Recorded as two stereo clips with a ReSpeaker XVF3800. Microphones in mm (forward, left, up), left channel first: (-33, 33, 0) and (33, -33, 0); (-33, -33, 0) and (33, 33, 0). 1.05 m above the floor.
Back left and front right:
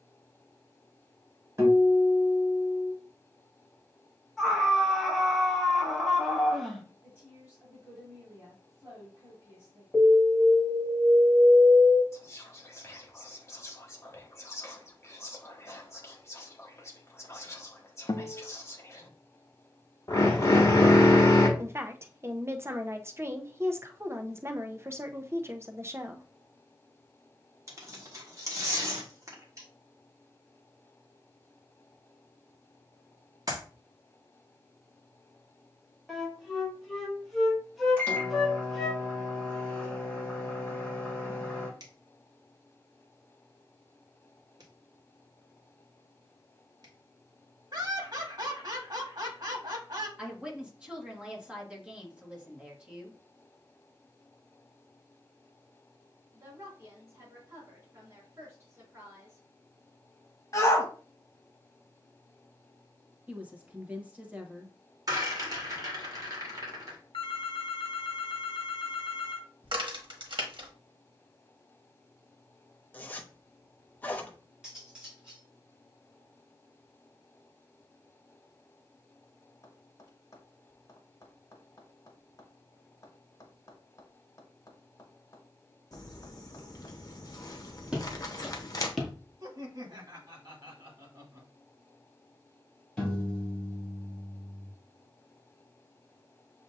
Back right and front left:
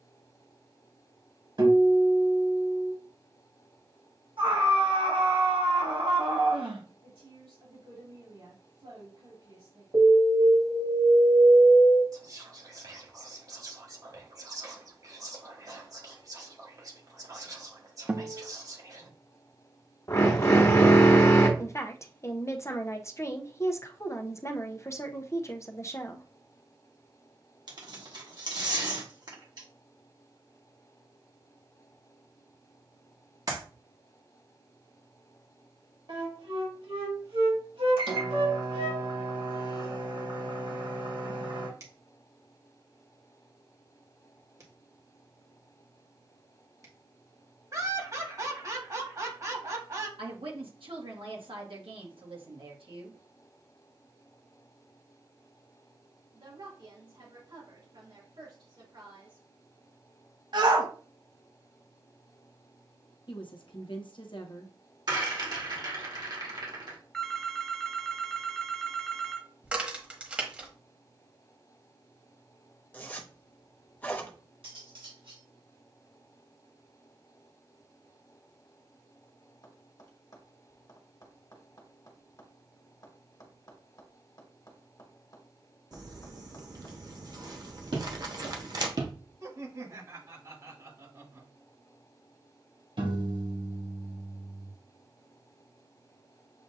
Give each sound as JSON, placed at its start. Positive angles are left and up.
{"t": 1.6, "sound": "a guitar", "azimuth_deg": 15, "distance_m": 3.0}
{"t": 4.4, "sound": "a scream", "azimuth_deg": 45, "distance_m": 1.1}
{"t": 7.0, "sound": "a woman speaking", "azimuth_deg": 20, "distance_m": 2.5}
{"t": 9.9, "sound": "an alarm", "azimuth_deg": 60, "distance_m": 2.0}
{"t": 12.1, "sound": "whispering", "azimuth_deg": 85, "distance_m": 1.4}
{"t": 18.1, "sound": "a guitar", "azimuth_deg": 115, "distance_m": 0.6}
{"t": 20.1, "sound": "a drill", "azimuth_deg": 180, "distance_m": 1.1}
{"t": 21.6, "sound": "a woman speaking", "azimuth_deg": -95, "distance_m": 0.6}
{"t": 27.7, "sound": "tearing paper", "azimuth_deg": 10, "distance_m": 1.4}
{"t": 33.5, "sound": "a clap", "azimuth_deg": 0, "distance_m": 1.4}
{"t": 36.1, "sound": "a flute", "azimuth_deg": 45, "distance_m": 1.3}
{"t": 38.0, "sound": "a microwave", "azimuth_deg": 60, "distance_m": 1.6}
{"t": 41.8, "sound": "a finger snap", "azimuth_deg": -5, "distance_m": 1.4}
{"t": 47.7, "sound": "laughter", "azimuth_deg": -5, "distance_m": 1.9}
{"t": 50.2, "sound": "a woman speaking", "azimuth_deg": 35, "distance_m": 1.5}
{"t": 56.3, "sound": "a woman speaking", "azimuth_deg": 15, "distance_m": 2.0}
{"t": 60.5, "sound": "a shout", "azimuth_deg": 80, "distance_m": 1.3}
{"t": 63.3, "sound": "a woman speaking", "azimuth_deg": -120, "distance_m": 1.1}
{"t": 65.1, "sound": "a rattle", "azimuth_deg": 5, "distance_m": 1.7}
{"t": 67.1, "sound": "a phone ringing", "azimuth_deg": 140, "distance_m": 0.7}
{"t": 69.6, "sound": "a crack", "azimuth_deg": -30, "distance_m": 1.4}
{"t": 72.9, "sound": "a zipper", "azimuth_deg": 180, "distance_m": 0.8}
{"t": 74.6, "sound": "cutlery clinking", "azimuth_deg": 35, "distance_m": 3.0}
{"t": 79.6, "sound": "tapping", "azimuth_deg": 180, "distance_m": 1.2}
{"t": 85.9, "sound": "crumpling", "azimuth_deg": 85, "distance_m": 1.0}
{"t": 87.9, "sound": "footsteps", "azimuth_deg": 30, "distance_m": 2.5}
{"t": 89.4, "sound": "laughter", "azimuth_deg": 0, "distance_m": 2.0}
{"t": 93.0, "sound": "a piano", "azimuth_deg": 55, "distance_m": 1.9}